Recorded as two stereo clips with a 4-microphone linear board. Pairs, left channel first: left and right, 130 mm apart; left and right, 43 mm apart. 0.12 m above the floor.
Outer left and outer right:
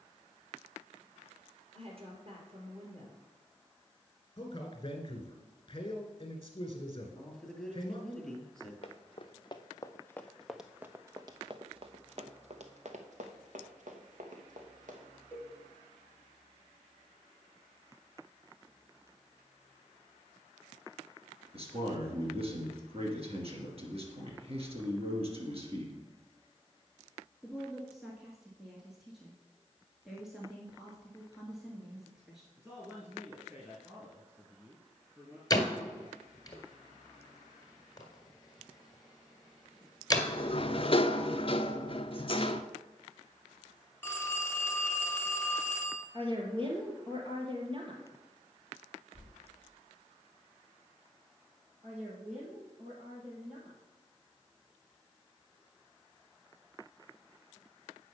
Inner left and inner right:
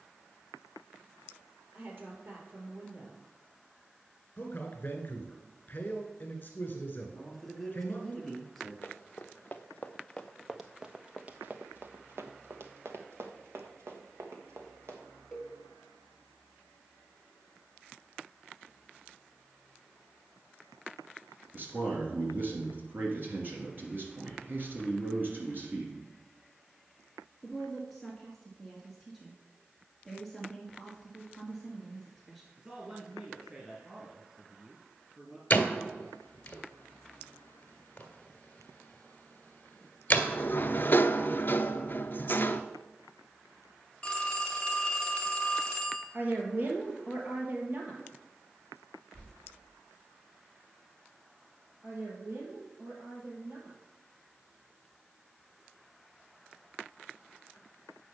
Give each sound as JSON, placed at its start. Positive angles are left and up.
{"t": 1.7, "sound": "a woman speaking", "side_deg": -45, "distance_m": 3.0}
{"t": 4.4, "sound": "a man speaking", "side_deg": 35, "distance_m": 2.0}
{"t": 7.2, "sound": "a man speaking", "side_deg": 5, "distance_m": 2.5}
{"t": 8.8, "sound": "running footsteps", "side_deg": 50, "distance_m": 1.1}
{"t": 15.3, "sound": "a cowbell", "side_deg": 10, "distance_m": 2.0}
{"t": 21.5, "sound": "a man speaking", "side_deg": -50, "distance_m": 2.5}
{"t": 27.4, "sound": "a woman speaking", "side_deg": 0, "distance_m": 1.6}
{"t": 32.6, "sound": "a man speaking", "side_deg": -20, "distance_m": 2.0}
{"t": 35.5, "sound": "a door slam", "side_deg": 30, "distance_m": 1.8}
{"t": 40.2, "sound": "a sliding door", "side_deg": 45, "distance_m": 0.6}
{"t": 44.0, "sound": "a phone ringing", "side_deg": 20, "distance_m": 1.4}
{"t": 46.1, "sound": "a woman speaking", "side_deg": -40, "distance_m": 2.5}
{"t": 49.1, "sound": "a whoosh", "side_deg": -60, "distance_m": 5.5}
{"t": 51.8, "sound": "a woman speaking", "side_deg": -60, "distance_m": 4.0}